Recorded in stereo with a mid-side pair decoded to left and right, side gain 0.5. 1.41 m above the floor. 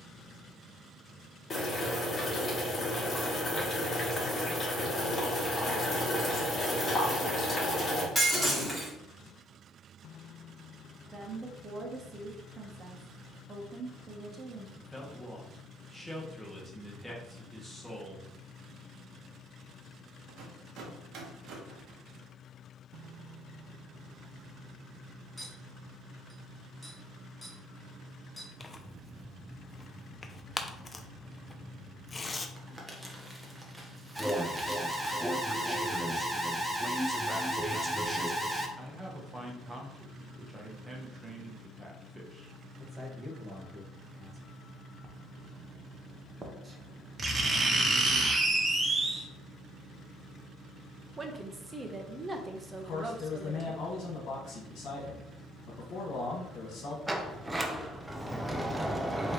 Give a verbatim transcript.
Then before the sea princess opened the little window, felt warm, shelterless in the depths of his soul. I have a fine compass which I intend training to catch fish. What side do you belong to? One can see that nothing so Of course, there was the man always on the box seat beside him. But before long, there was salt.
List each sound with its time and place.
1.5 s boiling: 35° left, 1.9 m
8.2 s breaking glass: 5° right, 2.5 m
11.1 s a woman speaking: 35° right, 1.2 m
14.8 s a man speaking: 5° left, 1.7 m
20.3 s a rattle: 70° right, 1.0 m
25.4 s a clink: straight ahead, 1.9 m
28.6 s tearing paper: 25° left, 0.6 m
32.6 s crumpling: 5° right, 1.1 m
34.1 s an alarm: 10° right, 0.8 m
38.8 s a man speaking: 15° right, 1.3 m
42.8 s a man speaking: 5° right, 1.5 m
45.0 s writing: 30° right, 1.0 m
51.2 s a woman speaking: 25° right, 0.9 m
52.7 s a man speaking: 60° left, 1.6 m
57.1 s a sliding door: 10° right, 0.7 m